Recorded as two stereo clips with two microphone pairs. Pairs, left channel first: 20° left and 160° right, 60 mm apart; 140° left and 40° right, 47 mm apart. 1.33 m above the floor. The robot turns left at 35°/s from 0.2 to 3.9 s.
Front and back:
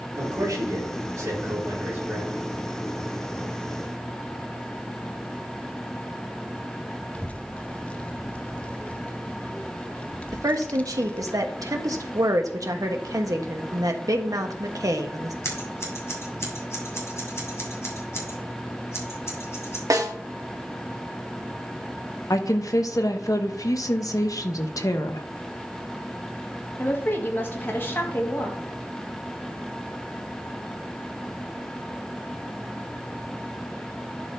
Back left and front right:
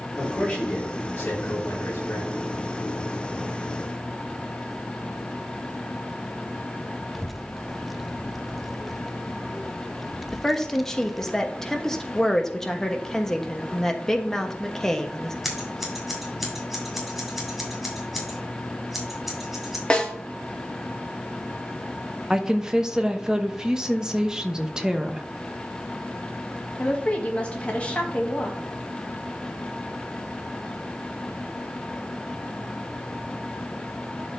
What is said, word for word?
Of course you did, said Cold-Weather's friend. The first and chief is that tempest of words which I heard at Kensington from that big-mouthed Mackay. I confess that I felt a few sensations of terror. I'm afraid you must have had a shocking walk.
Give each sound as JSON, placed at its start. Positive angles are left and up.
{"t": 0.2, "sound": "a man speaking", "azimuth_deg": -155, "distance_m": 3.0}
{"t": 7.1, "sound": "a child speaking", "azimuth_deg": 55, "distance_m": 0.5}
{"t": 10.3, "sound": "a woman speaking", "azimuth_deg": -140, "distance_m": 1.1}
{"t": 15.4, "sound": "scissors", "azimuth_deg": 45, "distance_m": 1.8}
{"t": 19.9, "sound": "a snare drum", "azimuth_deg": -155, "distance_m": 1.3}
{"t": 22.3, "sound": "a woman speaking", "azimuth_deg": 30, "distance_m": 0.8}
{"t": 26.8, "sound": "a woman speaking", "azimuth_deg": 75, "distance_m": 1.7}